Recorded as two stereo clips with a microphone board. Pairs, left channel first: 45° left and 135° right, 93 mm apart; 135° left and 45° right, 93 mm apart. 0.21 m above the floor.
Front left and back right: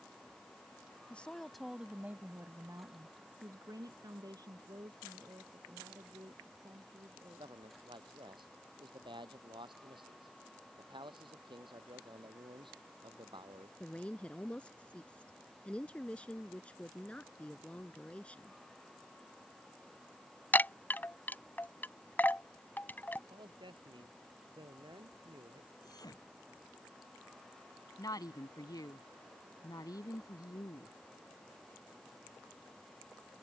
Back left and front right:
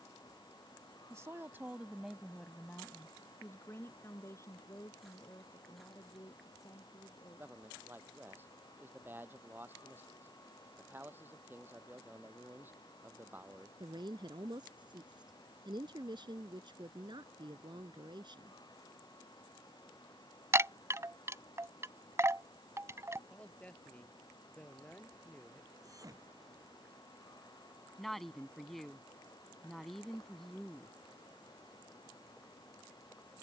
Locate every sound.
1.1 s a woman speaking: 20° right; by 7.6 s 175° right
7.4 s a man speaking: 110° right
13.8 s a woman speaking: 30° right
20.5 s a chime: 10° right
23.3 s a man speaking: 150° right
25.8 s a thud: 5° left
28.0 s a woman speaking: 50° left